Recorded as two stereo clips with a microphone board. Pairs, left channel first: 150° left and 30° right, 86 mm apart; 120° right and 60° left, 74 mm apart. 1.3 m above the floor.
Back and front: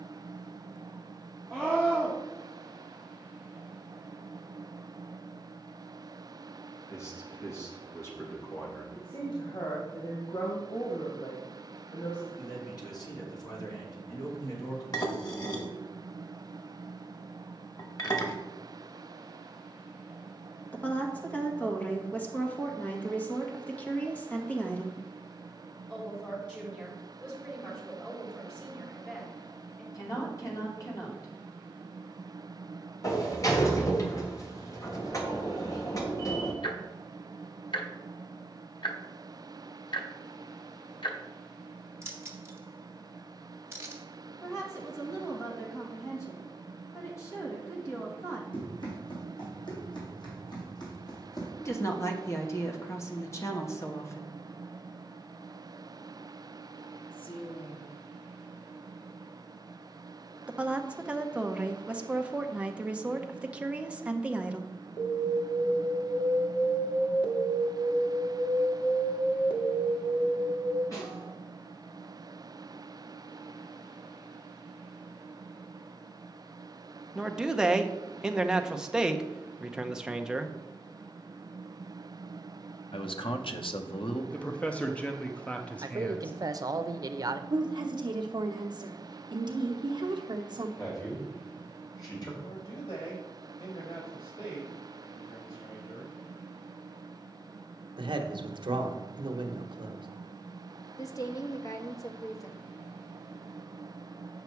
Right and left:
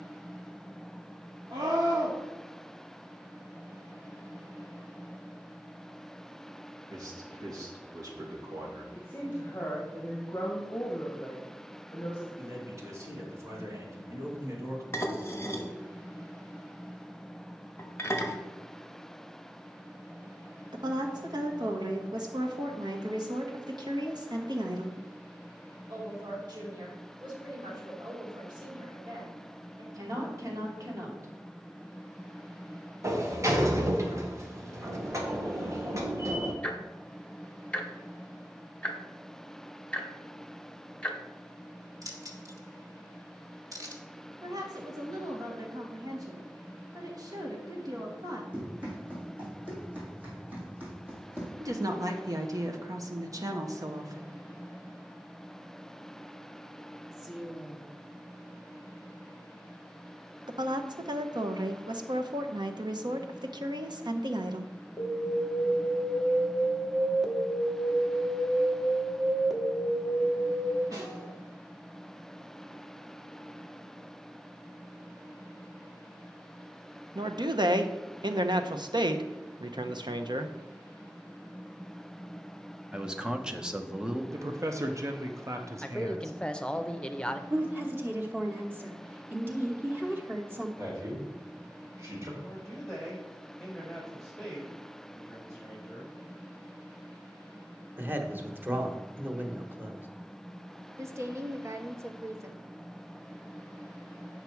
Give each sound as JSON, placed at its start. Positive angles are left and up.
{"t": 1.5, "sound": "a scream", "azimuth_deg": 70, "distance_m": 2.0}
{"t": 6.9, "sound": "a man speaking", "azimuth_deg": 90, "distance_m": 2.0}
{"t": 8.9, "sound": "a woman speaking", "azimuth_deg": 180, "distance_m": 1.6}
{"t": 12.4, "sound": "a man speaking", "azimuth_deg": 110, "distance_m": 2.5}
{"t": 14.9, "sound": "dishes clattering", "azimuth_deg": -175, "distance_m": 1.0}
{"t": 20.7, "sound": "a woman speaking", "azimuth_deg": 75, "distance_m": 1.6}
{"t": 25.9, "sound": "a woman speaking", "azimuth_deg": 75, "distance_m": 4.5}
{"t": 29.9, "sound": "a woman speaking", "azimuth_deg": 100, "distance_m": 2.5}
{"t": 33.0, "sound": "a sliding door", "azimuth_deg": 105, "distance_m": 1.4}
{"t": 36.6, "sound": "ticking", "azimuth_deg": 165, "distance_m": 1.0}
{"t": 42.0, "sound": "keys jangling", "azimuth_deg": 30, "distance_m": 1.3}
{"t": 44.4, "sound": "a woman speaking", "azimuth_deg": 95, "distance_m": 2.5}
{"t": 48.5, "sound": "running footsteps", "azimuth_deg": 130, "distance_m": 4.5}
{"t": 51.6, "sound": "a woman speaking", "azimuth_deg": 95, "distance_m": 1.1}
{"t": 57.1, "sound": "a woman speaking", "azimuth_deg": 145, "distance_m": 1.6}
{"t": 60.5, "sound": "a woman speaking", "azimuth_deg": 50, "distance_m": 0.7}
{"t": 65.0, "sound": "an alarm", "azimuth_deg": 150, "distance_m": 1.4}
{"t": 70.9, "sound": "a snare drum", "azimuth_deg": 100, "distance_m": 4.5}
{"t": 77.2, "sound": "a man speaking", "azimuth_deg": 55, "distance_m": 0.7}
{"t": 82.9, "sound": "a man speaking", "azimuth_deg": 140, "distance_m": 0.9}
{"t": 84.3, "sound": "a man speaking", "azimuth_deg": 80, "distance_m": 0.7}
{"t": 85.8, "sound": "a man speaking", "azimuth_deg": -45, "distance_m": 0.6}
{"t": 87.5, "sound": "a woman speaking", "azimuth_deg": 0, "distance_m": 1.0}
{"t": 90.8, "sound": "a man speaking", "azimuth_deg": 105, "distance_m": 3.5}
{"t": 92.4, "sound": "a man speaking", "azimuth_deg": 155, "distance_m": 4.5}
{"t": 98.0, "sound": "a man speaking", "azimuth_deg": -5, "distance_m": 1.1}
{"t": 101.0, "sound": "a woman speaking", "azimuth_deg": 105, "distance_m": 0.9}